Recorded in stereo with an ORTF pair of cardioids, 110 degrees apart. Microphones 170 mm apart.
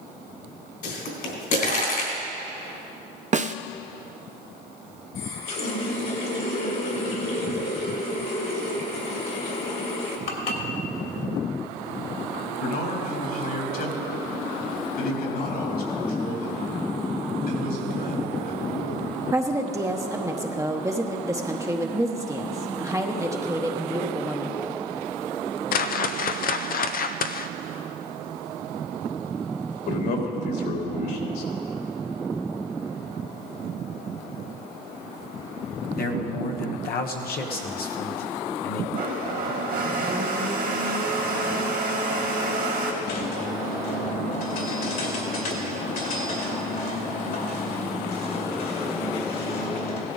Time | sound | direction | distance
0.8 | a pop | 60° left | 3.5 m
3.3 | a snare drum | 45° right | 0.5 m
5.2 | a running tap | 60° left | 2.5 m
10.3 | dishes clattering | 60° left | 3 m
12.6 | a man speaking | 65° left | 3 m
19.3 | a woman speaking | 20° right | 1.0 m
25.7 | a whoosh | 55° left | 0.5 m
29.9 | a man speaking | 70° left | 3.5 m
36.0 | a man speaking | 60° left | 1.1 m
38.9 | a blender | 65° right | 2 m
43.0 | a squeak | 60° left | 2.5 m